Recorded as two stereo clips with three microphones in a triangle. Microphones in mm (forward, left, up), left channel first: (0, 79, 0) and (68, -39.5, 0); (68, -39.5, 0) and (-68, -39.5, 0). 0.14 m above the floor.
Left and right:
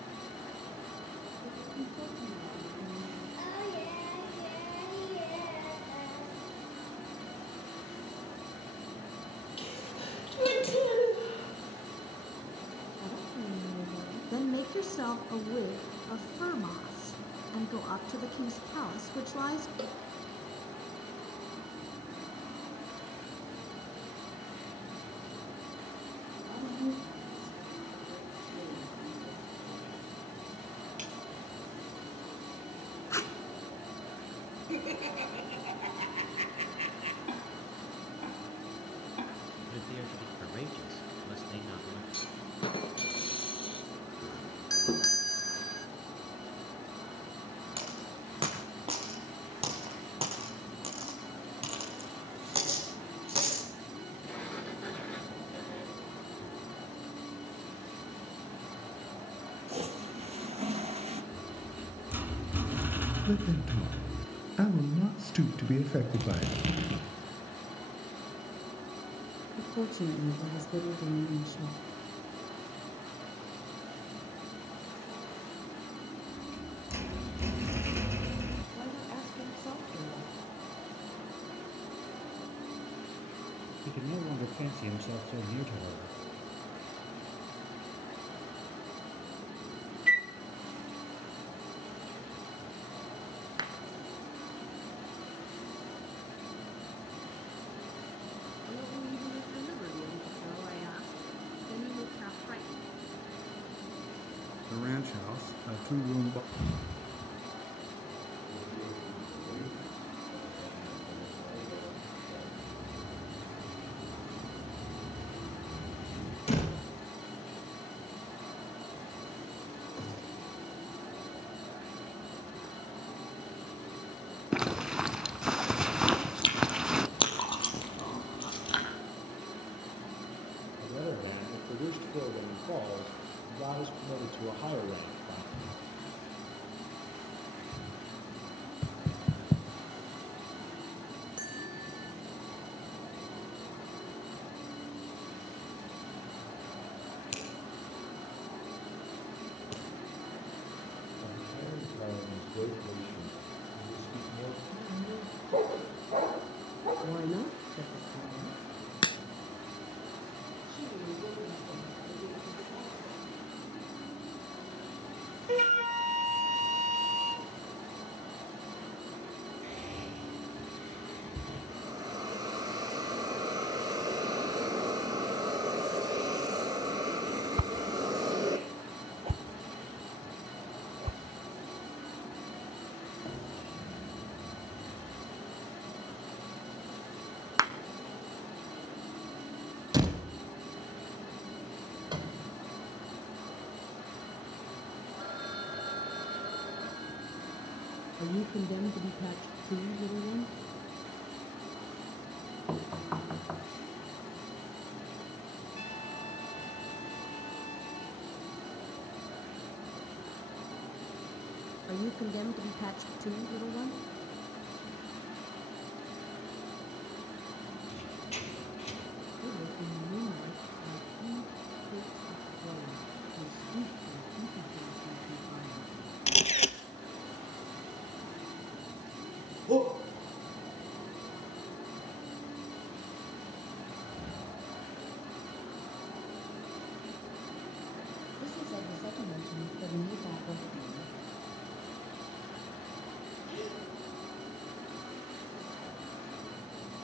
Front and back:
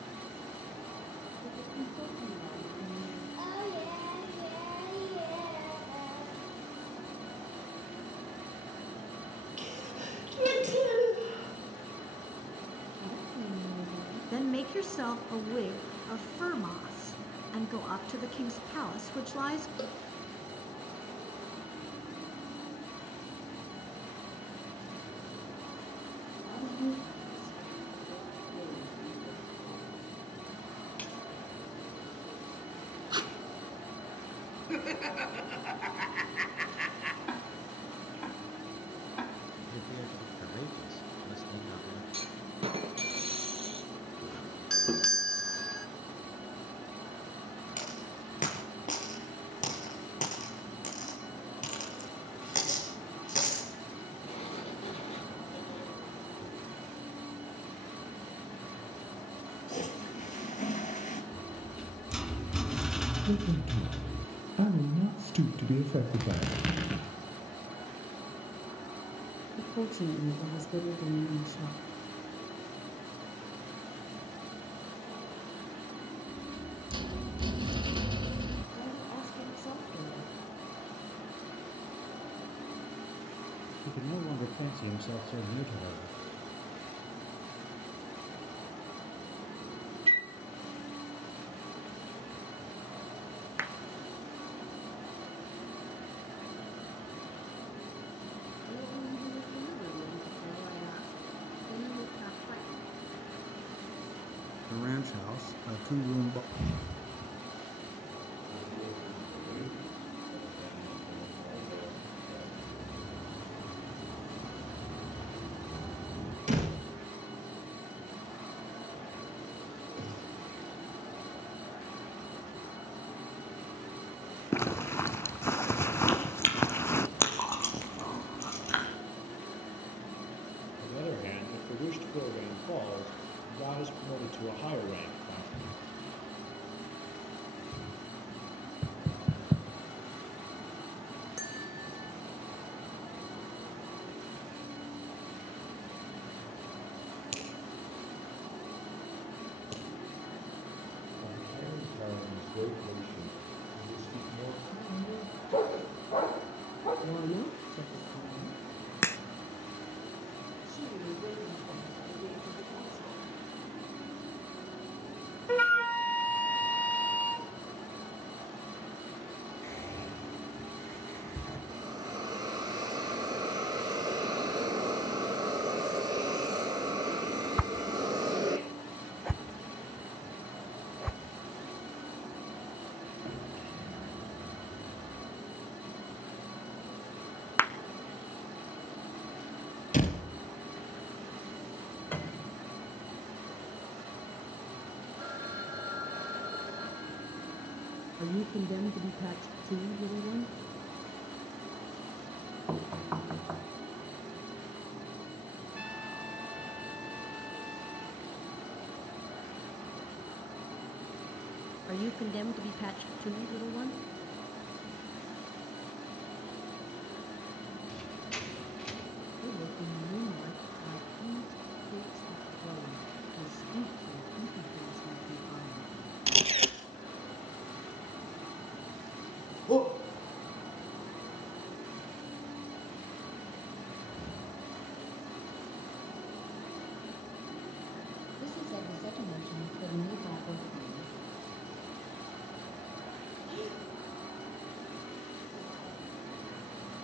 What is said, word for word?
Then make yourself a wig of fir moss and go up to the king's palace, which lies... Prepare to be courageous, must they not learn? Little Pop, I will not stoop to be affected by it. Unfortunately, there was little doing in the shop. Why not ask him softly? He can no longer fancy himself so near to her. The ranch house, a two-room bar. On the other hand, if the wished for rain falls, the god is promoted to a higher rank. From Iron Town's great nation, you will speak more clearly. Why not? Said the squire. Soon the golden fire begins to be answered. Are you condemned to be patched too, little one? Are you condemned to be patched too, little one? Good looking moonlight like huge cakes of flame, with streaks and creepy things left behind. Oh! This is at the second mention for the new Bible thing.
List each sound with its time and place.
1.4 s a woman speaking: 105° right, 5 m; by 3.3 s 100° right, 6 m
3.4 s singing: 125° left, 5 m
9.6 s a sneeze: 160° left, 5.5 m
13.0 s a woman speaking: 175° right, 3.5 m
14.3 s a woman speaking: 80° left, 1.9 m
19.8 s a cowbell: 35° right, 1.2 m
26.4 s a woman speaking: 60° right, 7.5 m
31.0 s a crack: 80° right, 4 m
33.1 s tape being pulled: 170° left, 1.7 m
34.7 s laughter: 85° right, 3 m
37.3 s ticking: 85° right, 3.5 m
39.7 s a man speaking: 35° left, 1.8 m
42.1 s a clunk: 155° left, 1.7 m
44.2 s a doorbell: 80° left, 1.7 m
47.8 s a dropped coin: 15° right, 4.5 m
54.2 s a sliding door: 40° left, 3.5 m
59.7 s a toilet flushing: 20° right, 1.4 m
61.3 s a rattle: 100° right, 0.5 m
63.3 s a man speaking: 155° right, 3 m
66.1 s a squeak: 95° right, 5.5 m
69.6 s a woman speaking: 60° left, 2.5 m
76.3 s a rattle: 130° right, 0.7 m
78.8 s a woman speaking: 40° left, 4.5 m
83.8 s a man speaking: 45° right, 2 m
90.1 s a flute: 140° right, 1.0 m
93.6 s a clap: 110° right, 1.9 m
98.7 s a woman speaking: 35° left, 1.6 m
104.7 s a man speaking: 125° right, 1.5 m
106.5 s a thud: 170° left, 5.5 m
108.5 s a man speaking: 170° left, 10 m
112.6 s footsteps: 50° right, 5.5 m; by 116.4 s 70° right, 1.7 m
116.5 s a door slam: 160° left, 7 m
120.0 s a gunshot: straight behind, 3 m
124.5 s a zipper: 15° left, 0.7 m
126.1 s chewing: 70° left, 3 m
130.8 s a man speaking: 15° right, 3 m
135.5 s a thud: 25° right, 7.5 m
138.8 s knocking: 135° left, 0.9 m
141.4 s a bell: 115° right, 2 m
147.3 s a finger snap: 150° left, 5 m
151.2 s a man speaking: 150° left, 4.5 m
154.7 s a dog barking: 40° right, 8.5 m
157.0 s a woman speaking: 15° left, 2.0 m
159.0 s a crack: 70° left, 0.5 m
160.7 s a woman speaking: 115° right, 8 m
165.5 s a flute: 75° right, 1.2 m
169.6 s whispering: 70° right, 2.5 m
171.7 s a hiss: 120° right, 2 m
177.6 s a whoosh: 90° right, 0.5 m
183.2 s a drawer: 170° left, 9 m
187.6 s a clap: 50° right, 1.0 m
189.9 s a door slam: straight ahead, 3 m
192.1 s a piano: 65° right, 1.1 m
195.2 s a phone ringing: 115° right, 3 m
198.2 s a woman speaking: 140° left, 1.3 m
202.7 s knocking: 135° right, 0.7 m
205.8 s a trumpet: 100° left, 1.3 m
211.9 s a woman speaking: 75° left, 1.3 m
217.9 s a squeak: 85° left, 4 m
219.4 s a woman speaking: 45° right, 1.8 m
226.3 s a camera shutter: 145° left, 0.9 m
229.7 s a shout: 50° right, 6.5 m
234.1 s a thud: 105° right, 6.5 m
238.4 s a woman speaking: 60° left, 4.5 m
243.4 s a gasp: 140° left, 4.5 m